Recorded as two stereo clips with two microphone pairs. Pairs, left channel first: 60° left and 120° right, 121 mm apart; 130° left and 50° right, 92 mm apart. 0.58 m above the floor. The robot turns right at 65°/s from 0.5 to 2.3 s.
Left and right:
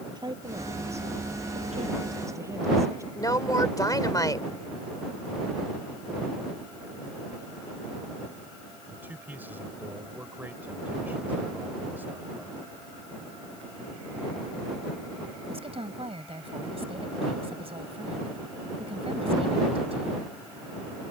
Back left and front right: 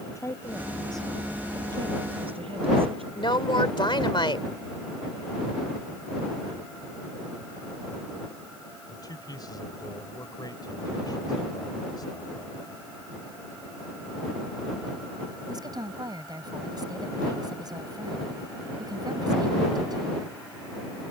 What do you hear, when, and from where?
0.1 s a woman speaking: 170° right; by 3.0 s 55° right
3.1 s a woman speaking: 120° left
8.9 s a man speaking: 170° left
15.5 s a woman speaking: 85° right